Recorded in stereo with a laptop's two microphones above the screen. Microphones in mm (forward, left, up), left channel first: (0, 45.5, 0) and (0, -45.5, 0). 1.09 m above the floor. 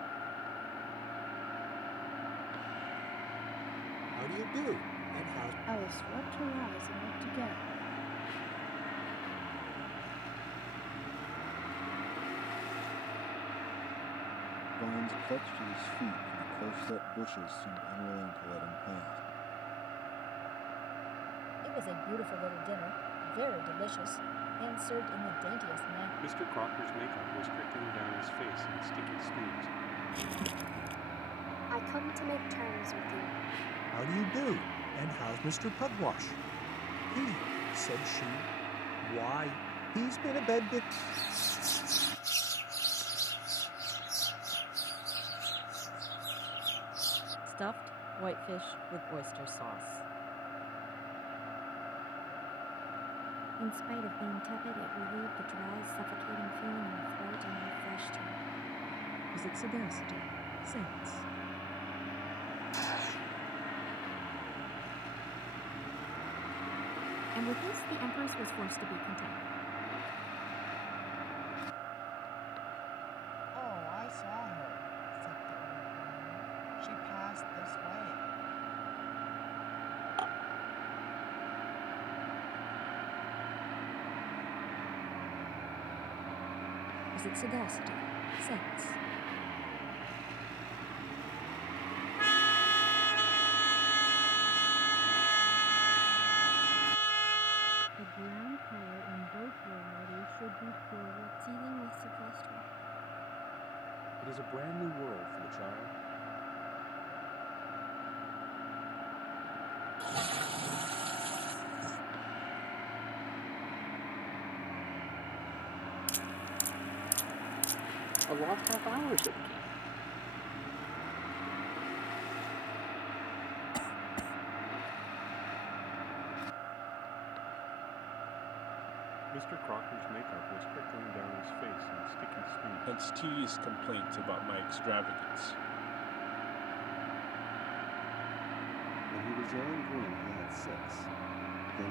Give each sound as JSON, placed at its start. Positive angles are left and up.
{"t": 4.2, "sound": "a man speaking", "side_deg": -50}
{"t": 5.7, "sound": "a woman speaking", "side_deg": 15}
{"t": 14.8, "sound": "a man speaking", "side_deg": 70}
{"t": 21.6, "sound": "a woman speaking", "side_deg": -55}
{"t": 26.2, "sound": "a man speaking", "side_deg": 0}
{"t": 30.1, "sound": "crumpling", "side_deg": -85}
{"t": 31.7, "sound": "a woman speaking", "side_deg": -35}
{"t": 33.9, "sound": "a man speaking", "side_deg": 35}
{"t": 40.9, "sound": "a bird", "side_deg": 35}
{"t": 47.5, "sound": "a woman speaking", "side_deg": -15}
{"t": 53.6, "sound": "a woman speaking", "side_deg": -15}
{"t": 59.3, "sound": "a woman speaking", "side_deg": -5}
{"t": 62.7, "sound": "a gunshot", "side_deg": 40}
{"t": 67.3, "sound": "a woman speaking", "side_deg": 20}
{"t": 73.5, "sound": "a woman speaking", "side_deg": 5}
{"t": 80.2, "sound": "dishes clattering", "side_deg": -65}
{"t": 87.2, "sound": "a woman speaking", "side_deg": -60}
{"t": 92.2, "sound": "a trumpet", "side_deg": 25}
{"t": 98.0, "sound": "a woman speaking", "side_deg": -20}
{"t": 101.4, "sound": "a woman speaking", "side_deg": -70}
{"t": 104.2, "sound": "a man speaking", "side_deg": 0}
{"t": 110.0, "sound": "a toilet flushing", "side_deg": -85}
{"t": 116.1, "sound": "dripping", "side_deg": 25}
{"t": 118.3, "sound": "a man speaking", "side_deg": -20}
{"t": 123.7, "sound": "a cough", "side_deg": 55}
{"t": 129.3, "sound": "a man speaking", "side_deg": -20}
{"t": 132.9, "sound": "a man speaking", "side_deg": -70}
{"t": 139.1, "sound": "a man speaking", "side_deg": 0}